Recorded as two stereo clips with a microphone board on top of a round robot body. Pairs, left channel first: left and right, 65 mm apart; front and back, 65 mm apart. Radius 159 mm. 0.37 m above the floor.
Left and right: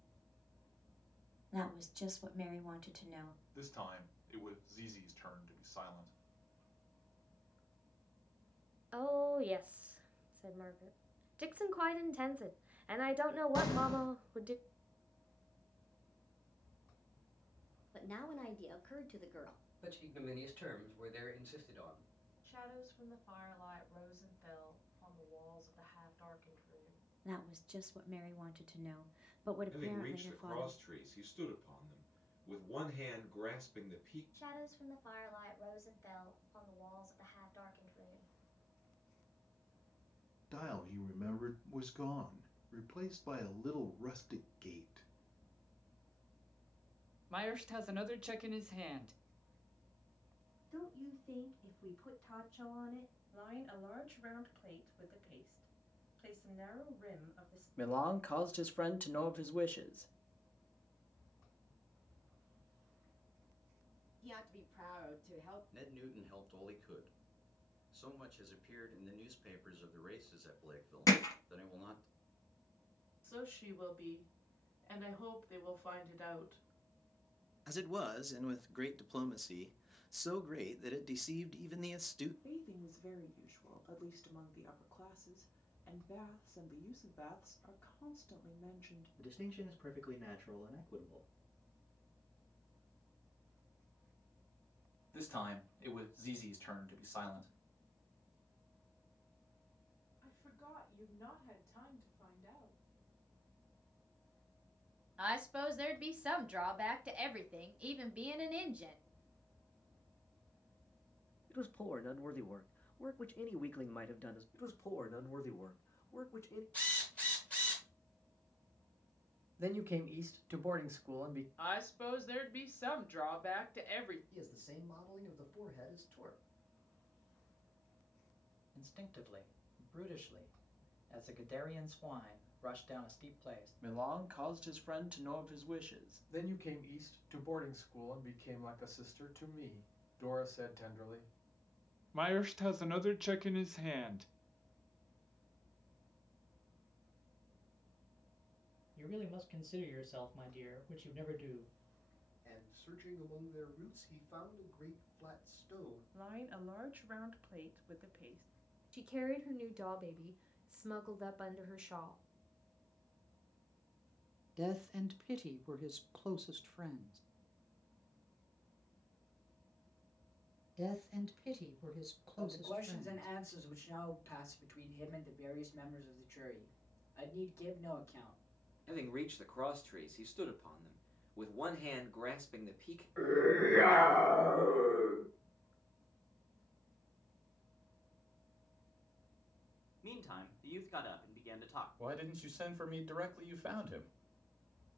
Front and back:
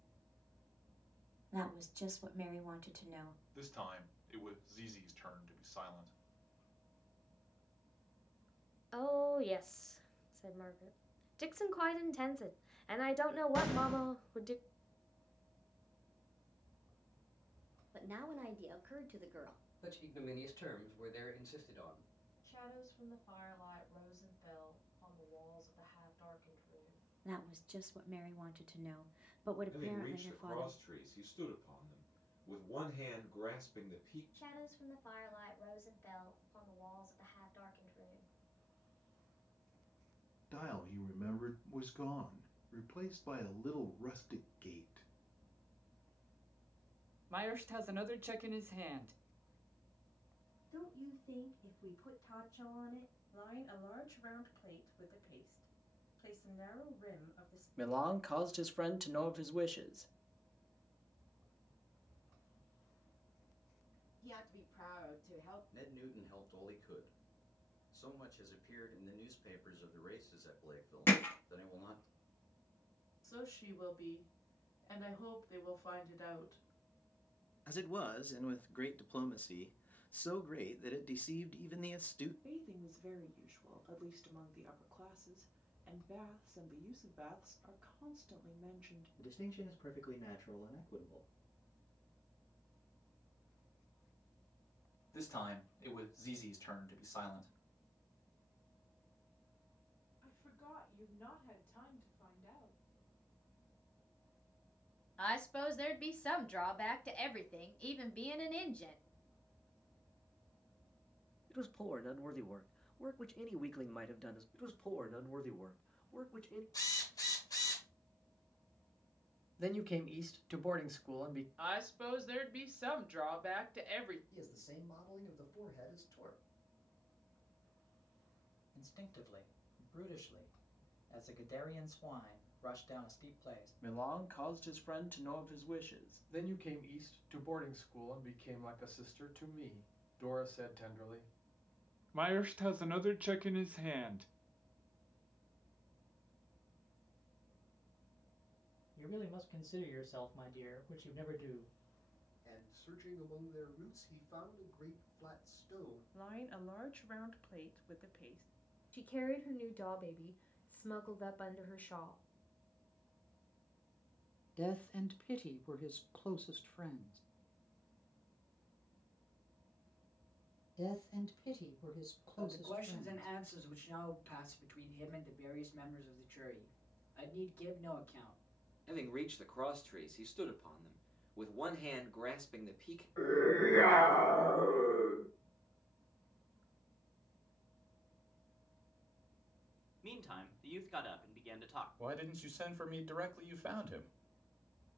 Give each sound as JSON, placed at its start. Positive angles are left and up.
{"t": 1.5, "sound": "a woman speaking", "azimuth_deg": -170, "distance_m": 1.1}
{"t": 3.5, "sound": "a man speaking", "azimuth_deg": 100, "distance_m": 1.9}
{"t": 8.9, "sound": "a woman speaking", "azimuth_deg": -75, "distance_m": 0.8}
{"t": 13.6, "sound": "an explosion", "azimuth_deg": 85, "distance_m": 1.2}
{"t": 17.9, "sound": "a woman speaking", "azimuth_deg": 145, "distance_m": 1.1}
{"t": 19.8, "sound": "a man speaking", "azimuth_deg": 25, "distance_m": 3.0}
{"t": 22.4, "sound": "a woman speaking", "azimuth_deg": 40, "distance_m": 4.0}
{"t": 27.2, "sound": "a woman speaking", "azimuth_deg": -140, "distance_m": 0.8}
{"t": 29.7, "sound": "a man speaking", "azimuth_deg": 10, "distance_m": 4.0}
{"t": 34.3, "sound": "a woman speaking", "azimuth_deg": 50, "distance_m": 2.5}
{"t": 40.5, "sound": "a man speaking", "azimuth_deg": 30, "distance_m": 1.1}
{"t": 47.3, "sound": "a man speaking", "azimuth_deg": -160, "distance_m": 1.0}
{"t": 50.7, "sound": "a woman speaking", "azimuth_deg": 15, "distance_m": 3.5}
{"t": 53.3, "sound": "a woman speaking", "azimuth_deg": 20, "distance_m": 3.5}
{"t": 57.8, "sound": "a man speaking", "azimuth_deg": 100, "distance_m": 0.9}
{"t": 64.2, "sound": "a woman speaking", "azimuth_deg": 10, "distance_m": 3.5}
{"t": 65.7, "sound": "a man speaking", "azimuth_deg": 5, "distance_m": 2.5}
{"t": 71.1, "sound": "hammering", "azimuth_deg": 55, "distance_m": 1.3}
{"t": 73.2, "sound": "a woman speaking", "azimuth_deg": 30, "distance_m": 4.0}
{"t": 77.7, "sound": "a man speaking", "azimuth_deg": -5, "distance_m": 0.8}
{"t": 82.4, "sound": "a woman speaking", "azimuth_deg": 115, "distance_m": 1.1}
{"t": 89.2, "sound": "a man speaking", "azimuth_deg": 15, "distance_m": 4.0}
{"t": 95.1, "sound": "a man speaking", "azimuth_deg": 35, "distance_m": 3.0}
{"t": 100.2, "sound": "a woman speaking", "azimuth_deg": 55, "distance_m": 2.5}
{"t": 105.2, "sound": "a woman speaking", "azimuth_deg": -45, "distance_m": 1.4}
{"t": 111.5, "sound": "a man speaking", "azimuth_deg": 75, "distance_m": 0.9}
{"t": 114.5, "sound": "a man speaking", "azimuth_deg": 70, "distance_m": 1.4}
{"t": 116.7, "sound": "a drill", "azimuth_deg": 20, "distance_m": 2.0}
{"t": 119.6, "sound": "a man speaking", "azimuth_deg": -95, "distance_m": 1.0}
{"t": 121.6, "sound": "a woman speaking", "azimuth_deg": 125, "distance_m": 1.2}
{"t": 124.3, "sound": "a man speaking", "azimuth_deg": 30, "distance_m": 3.5}
{"t": 128.8, "sound": "a man speaking", "azimuth_deg": 15, "distance_m": 2.5}
{"t": 133.8, "sound": "a man speaking", "azimuth_deg": -30, "distance_m": 1.3}
{"t": 136.3, "sound": "a man speaking", "azimuth_deg": 65, "distance_m": 1.9}
{"t": 142.1, "sound": "a man speaking", "azimuth_deg": -160, "distance_m": 0.8}
{"t": 149.0, "sound": "a man speaking", "azimuth_deg": 5, "distance_m": 4.0}
{"t": 152.4, "sound": "a man speaking", "azimuth_deg": 30, "distance_m": 2.5}
{"t": 156.1, "sound": "a woman speaking", "azimuth_deg": -55, "distance_m": 1.1}
{"t": 158.9, "sound": "a woman speaking", "azimuth_deg": -30, "distance_m": 0.9}
{"t": 164.6, "sound": "a woman speaking", "azimuth_deg": -25, "distance_m": 0.8}
{"t": 170.8, "sound": "a woman speaking", "azimuth_deg": 0, "distance_m": 2.5}
{"t": 172.4, "sound": "a man speaking", "azimuth_deg": 55, "distance_m": 2.5}
{"t": 178.9, "sound": "a man speaking", "azimuth_deg": 65, "distance_m": 1.4}
{"t": 183.2, "sound": "a scream", "azimuth_deg": 25, "distance_m": 3.5}
{"t": 190.0, "sound": "a man speaking", "azimuth_deg": 95, "distance_m": 1.5}
{"t": 192.0, "sound": "a man speaking", "azimuth_deg": -135, "distance_m": 1.2}